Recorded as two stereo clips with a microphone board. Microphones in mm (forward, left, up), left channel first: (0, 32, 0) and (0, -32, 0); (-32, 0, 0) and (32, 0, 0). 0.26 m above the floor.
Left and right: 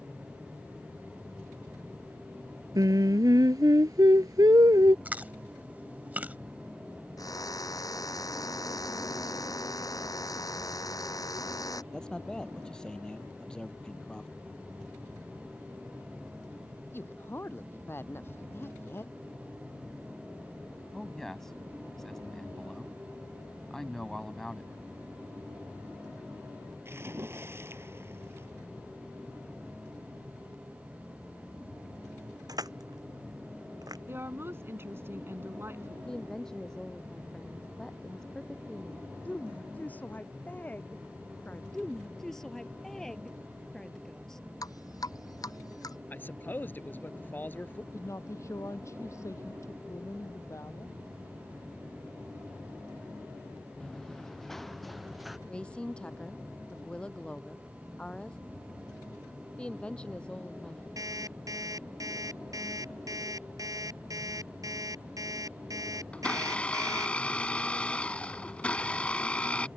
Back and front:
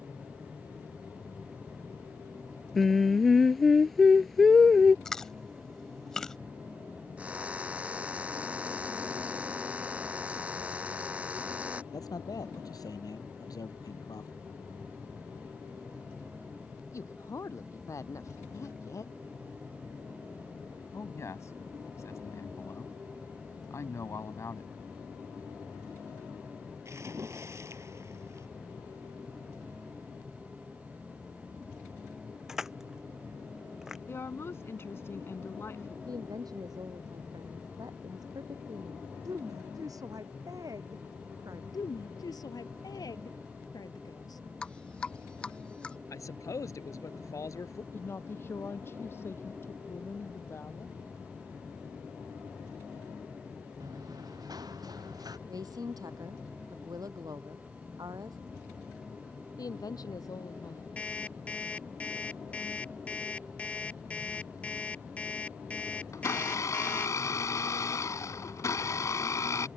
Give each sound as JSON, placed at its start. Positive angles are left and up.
{"t": 2.8, "sound": "singing", "azimuth_deg": -90}
{"t": 5.0, "sound": "chewing", "azimuth_deg": -110}
{"t": 7.2, "sound": "a drill", "azimuth_deg": 70}
{"t": 11.9, "sound": "a man speaking", "azimuth_deg": 170}
{"t": 16.9, "sound": "a man speaking", "azimuth_deg": 140}
{"t": 20.9, "sound": "a man speaking", "azimuth_deg": 170}
{"t": 26.9, "sound": "a splash", "azimuth_deg": -40}
{"t": 32.5, "sound": "crushing", "azimuth_deg": -85}
{"t": 34.1, "sound": "a woman speaking", "azimuth_deg": -135}
{"t": 36.1, "sound": "a woman speaking", "azimuth_deg": 10}
{"t": 39.2, "sound": "a woman speaking", "azimuth_deg": 25}
{"t": 41.7, "sound": "a woman speaking", "azimuth_deg": 175}
{"t": 44.6, "sound": "dripping", "azimuth_deg": 105}
{"t": 46.1, "sound": "a man speaking", "azimuth_deg": 150}
{"t": 47.9, "sound": "a woman speaking", "azimuth_deg": 130}
{"t": 53.8, "sound": "running footsteps", "azimuth_deg": 15}
{"t": 55.5, "sound": "a woman speaking", "azimuth_deg": 15}
{"t": 59.6, "sound": "a woman speaking", "azimuth_deg": 165}
{"t": 61.0, "sound": "an alarm clock", "azimuth_deg": -110}
{"t": 66.1, "sound": "a blender", "azimuth_deg": 160}